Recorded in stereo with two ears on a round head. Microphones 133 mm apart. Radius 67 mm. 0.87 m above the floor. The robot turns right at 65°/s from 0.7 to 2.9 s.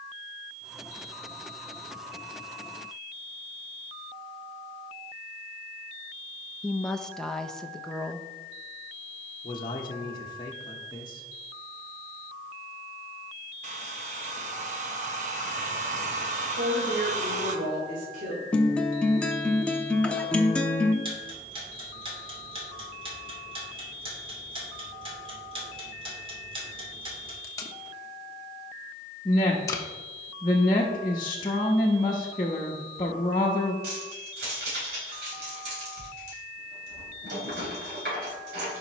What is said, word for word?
He must die, said the girl. Was I to meet a fate like this? Boromir Igorwall is killed. Neck. The neck is strong and muscular, but rather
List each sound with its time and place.
6.6 s a woman speaking: 5° left (ahead or behind), 0.7 m
9.4 s a man speaking: 30° left (ahead or behind), 1.2 m
13.6 s a hair dryer: 50° right (ahead or behind), 0.9 m
16.6 s a woman speaking: 55° right (ahead or behind), 3 m
18.5 s a guitar: 10° left (ahead or behind), 0.8 m
21.1 s ticking: 35° right (ahead or behind), 2.5 m
27.4 s tape being pulled: 20° left (ahead or behind), 1.0 m
29.2 s a woman speaking: 25° left (ahead or behind), 1.0 m
33.8 s keys jangling: 70° right (ahead or behind), 3 m